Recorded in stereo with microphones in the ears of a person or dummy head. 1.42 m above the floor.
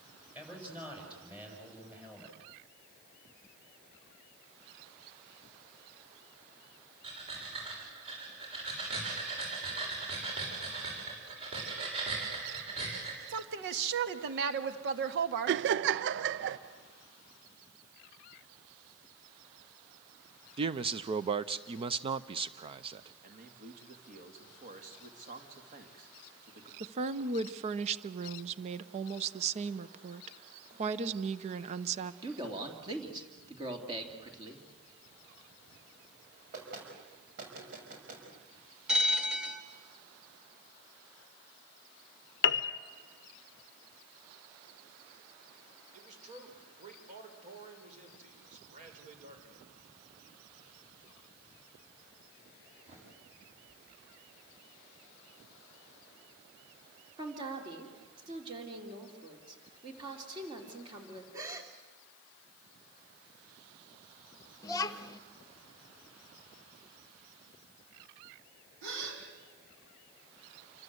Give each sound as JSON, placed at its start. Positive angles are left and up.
{"t": 0.3, "sound": "a man speaking", "side_deg": -10, "distance_m": 7.0}
{"t": 7.0, "sound": "breathing", "side_deg": -25, "distance_m": 6.5}
{"t": 13.3, "sound": "a woman speaking", "side_deg": -65, "distance_m": 1.6}
{"t": 15.5, "sound": "laughter", "side_deg": -55, "distance_m": 0.5}
{"t": 20.6, "sound": "a man speaking", "side_deg": -25, "distance_m": 0.8}
{"t": 23.2, "sound": "a man speaking", "side_deg": -40, "distance_m": 3.0}
{"t": 26.8, "sound": "a woman speaking", "side_deg": -35, "distance_m": 1.0}
{"t": 32.2, "sound": "a man speaking", "side_deg": -25, "distance_m": 3.0}
{"t": 36.5, "sound": "knocking", "side_deg": -50, "distance_m": 6.0}
{"t": 38.9, "sound": "a bell", "side_deg": -5, "distance_m": 0.9}
{"t": 42.4, "sound": "a piano", "side_deg": 60, "distance_m": 0.6}
{"t": 45.9, "sound": "a man speaking", "side_deg": -45, "distance_m": 5.0}
{"t": 52.9, "sound": "a bird", "side_deg": -25, "distance_m": 8.5}
{"t": 57.2, "sound": "a woman speaking", "side_deg": -25, "distance_m": 4.0}
{"t": 61.3, "sound": "a gasp", "side_deg": -15, "distance_m": 1.9}
{"t": 64.6, "sound": "a child speaking", "side_deg": 20, "distance_m": 1.2}
{"t": 68.8, "sound": "a gasp", "side_deg": -75, "distance_m": 4.0}